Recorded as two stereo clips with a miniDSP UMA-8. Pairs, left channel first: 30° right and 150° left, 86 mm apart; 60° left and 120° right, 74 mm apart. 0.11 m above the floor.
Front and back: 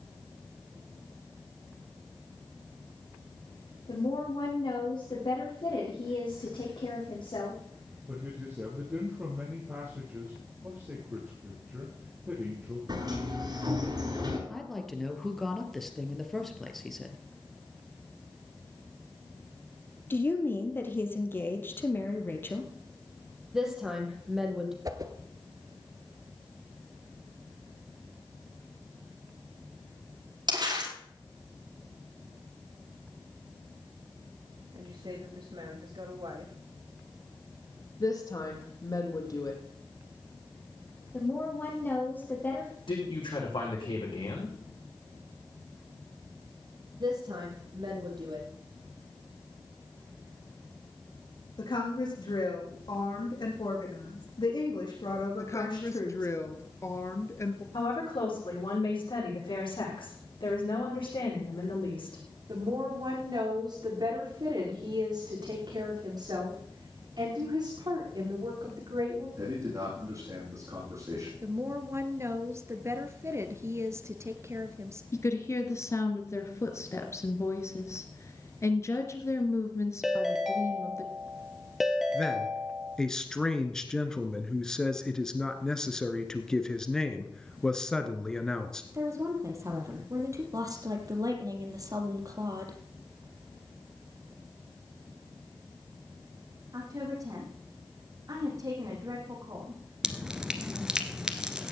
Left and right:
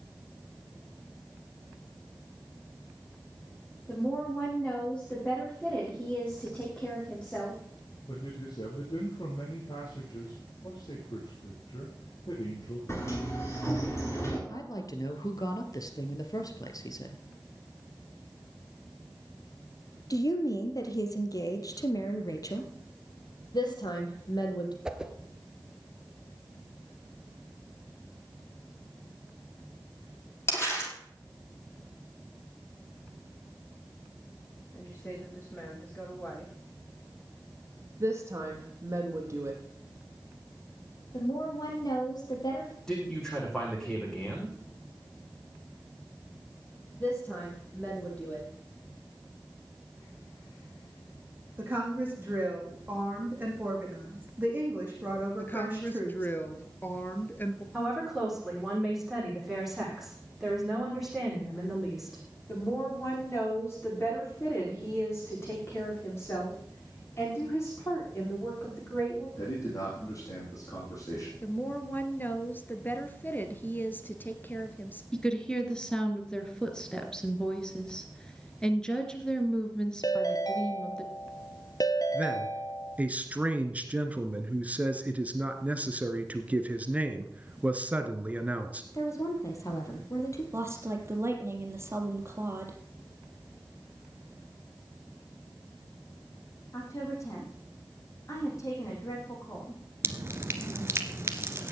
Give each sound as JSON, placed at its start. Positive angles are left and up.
{"t": 3.9, "sound": "a woman speaking", "azimuth_deg": -15, "distance_m": 5.0}
{"t": 8.1, "sound": "a man speaking", "azimuth_deg": 90, "distance_m": 3.5}
{"t": 12.9, "sound": "a sliding door", "azimuth_deg": 110, "distance_m": 10.0}
{"t": 14.5, "sound": "a woman speaking", "azimuth_deg": 55, "distance_m": 1.9}
{"t": 20.1, "sound": "a woman speaking", "azimuth_deg": 30, "distance_m": 2.5}
{"t": 23.5, "sound": "a woman speaking", "azimuth_deg": 65, "distance_m": 4.0}
{"t": 24.9, "sound": "a whoosh", "azimuth_deg": 160, "distance_m": 1.3}
{"t": 30.5, "sound": "crumpling", "azimuth_deg": 115, "distance_m": 9.5}
{"t": 34.7, "sound": "a woman speaking", "azimuth_deg": 120, "distance_m": 9.0}
{"t": 38.0, "sound": "a woman speaking", "azimuth_deg": -70, "distance_m": 4.0}
{"t": 41.1, "sound": "a woman speaking", "azimuth_deg": 35, "distance_m": 3.5}
{"t": 42.9, "sound": "a man speaking", "azimuth_deg": -25, "distance_m": 7.5}
{"t": 47.0, "sound": "a woman speaking", "azimuth_deg": 125, "distance_m": 4.0}
{"t": 51.6, "sound": "a woman speaking", "azimuth_deg": -55, "distance_m": 6.5}
{"t": 55.4, "sound": "a woman speaking", "azimuth_deg": 5, "distance_m": 1.5}
{"t": 57.7, "sound": "a woman speaking", "azimuth_deg": -35, "distance_m": 7.0}
{"t": 62.5, "sound": "a woman speaking", "azimuth_deg": 115, "distance_m": 9.5}
{"t": 69.4, "sound": "a man speaking", "azimuth_deg": 100, "distance_m": 6.0}
{"t": 71.4, "sound": "a woman speaking", "azimuth_deg": 110, "distance_m": 1.4}
{"t": 75.1, "sound": "a woman speaking", "azimuth_deg": -15, "distance_m": 2.0}
{"t": 80.0, "sound": "a ringtone", "azimuth_deg": 60, "distance_m": 1.7}
{"t": 82.1, "sound": "a man speaking", "azimuth_deg": -100, "distance_m": 1.4}
{"t": 88.9, "sound": "a woman speaking", "azimuth_deg": 100, "distance_m": 3.0}
{"t": 90.5, "sound": "a woman speaking", "azimuth_deg": -170, "distance_m": 3.0}
{"t": 96.7, "sound": "a woman speaking", "azimuth_deg": 105, "distance_m": 6.5}
{"t": 100.0, "sound": "dripping", "azimuth_deg": -135, "distance_m": 1.5}